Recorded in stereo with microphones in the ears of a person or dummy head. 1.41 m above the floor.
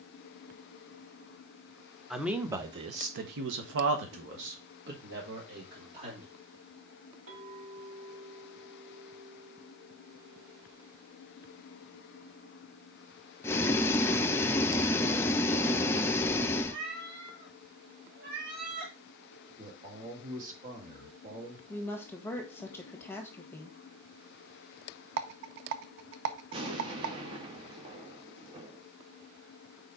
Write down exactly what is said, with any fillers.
I mean by this that he was a father to us, but never a companion. Let all who aspire follow. We must avert such a catastrophe.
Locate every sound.
2.1 s a man speaking: 5° right (ahead or behind), 1.0 m; by 6.3 s 55° right (ahead or behind), 3 m
7.3 s a clink: 80° right, 3.5 m
13.4 s boiling: 15° left (ahead or behind), 0.6 m
16.7 s a cat meowing: 60° right (ahead or behind), 4 m
19.6 s a man speaking: 40° right (ahead or behind), 2 m
21.7 s a woman speaking: 10° left (ahead or behind), 1.4 m
25.2 s a rattle: 65° right (ahead or behind), 0.7 m
26.5 s an explosion: 35° right (ahead or behind), 1.2 m